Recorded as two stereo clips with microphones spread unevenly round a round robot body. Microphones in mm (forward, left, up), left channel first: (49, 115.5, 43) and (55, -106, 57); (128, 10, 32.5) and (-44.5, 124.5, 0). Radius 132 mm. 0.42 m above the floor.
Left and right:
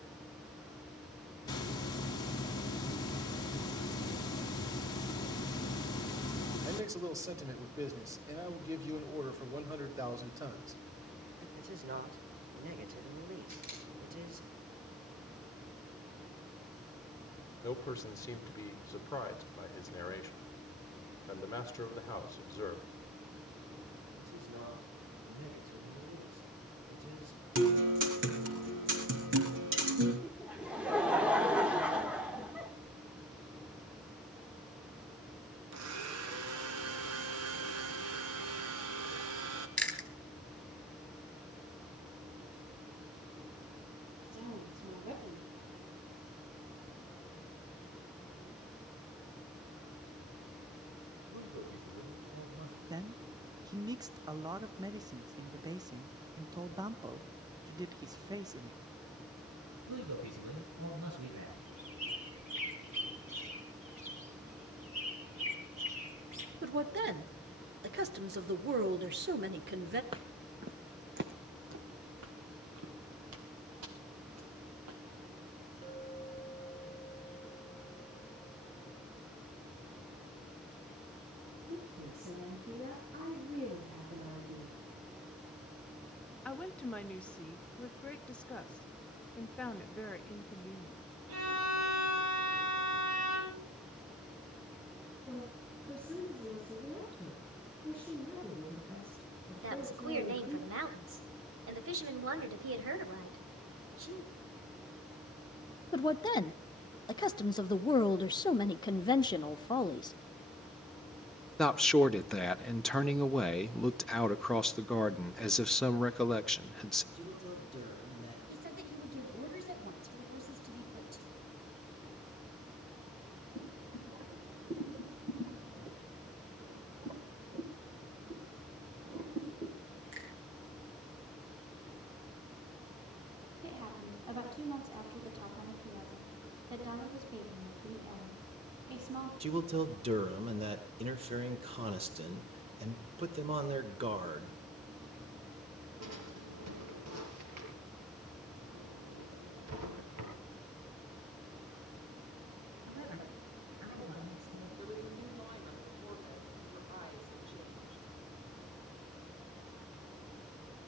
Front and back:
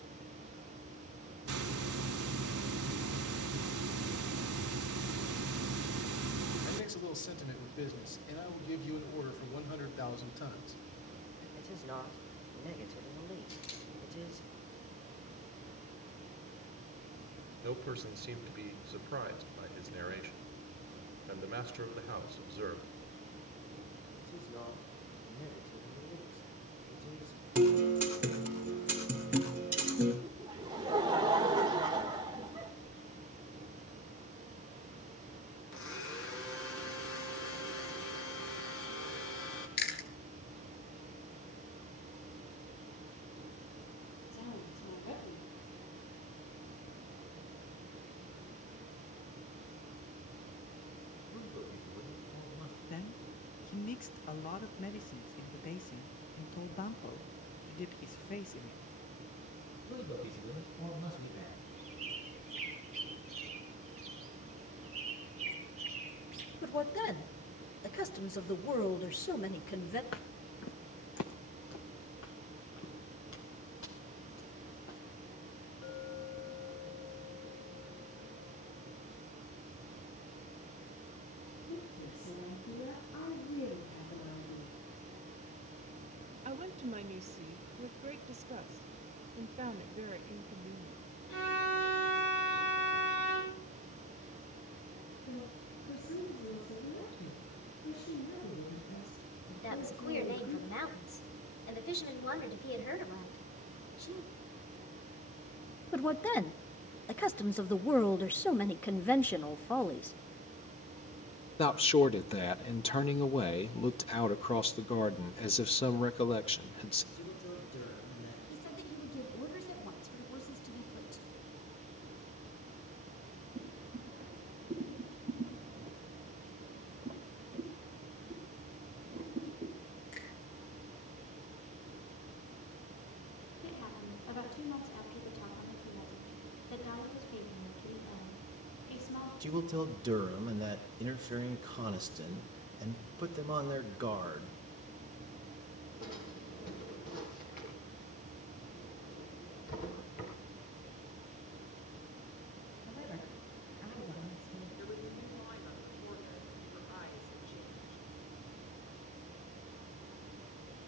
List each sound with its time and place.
1.4 s a hiss: 165° left, 1.5 m
6.6 s a man speaking: 15° right, 2.5 m
11.6 s a man speaking: 130° right, 1.9 m
13.5 s a camera shutter: 40° right, 8.5 m
17.6 s a man speaking: 165° left, 2 m
24.2 s a man speaking: 80° right, 8.5 m
27.6 s a guitar: 130° right, 4 m
30.2 s laughter: 175° right, 0.9 m
35.7 s a blender: 80° right, 1.7 m
39.8 s chewing: 5° left, 4 m
44.3 s a woman speaking: 35° right, 9 m
51.3 s a man speaking: 75° right, 3 m
52.9 s a man speaking: 25° right, 0.8 m
59.9 s a man speaking: 90° right, 9 m
61.6 s a bird: 150° right, 2.5 m
66.6 s a woman speaking: 80° right, 1.8 m
70.1 s footsteps: 20° right, 1.4 m; by 75.0 s 85° right, 3.5 m
75.8 s a clink: 25° right, 3.5 m
81.7 s a woman speaking: 40° right, 7.5 m
86.5 s a woman speaking: 170° left, 1.1 m
91.3 s a violin: 75° right, 4.5 m
95.3 s a woman speaking: 5° right, 7 m
99.6 s a woman speaking: 85° right, 2.5 m
105.9 s a woman speaking: 55° left, 0.8 m
111.6 s a man speaking: 15° left, 0.8 m
117.1 s a man speaking: 30° right, 8 m
118.5 s a woman speaking: 45° right, 4.5 m
123.5 s boiling: 150° right, 2.5 m
130.1 s a finger snap: 65° right, 7 m
133.6 s a woman speaking: 15° right, 3.5 m
139.4 s a man speaking: 150° right, 1.7 m
146.0 s a drawer: 95° right, 4.5 m
152.9 s a woman speaking: 110° right, 9.5 m
154.8 s a woman speaking: 25° right, 6 m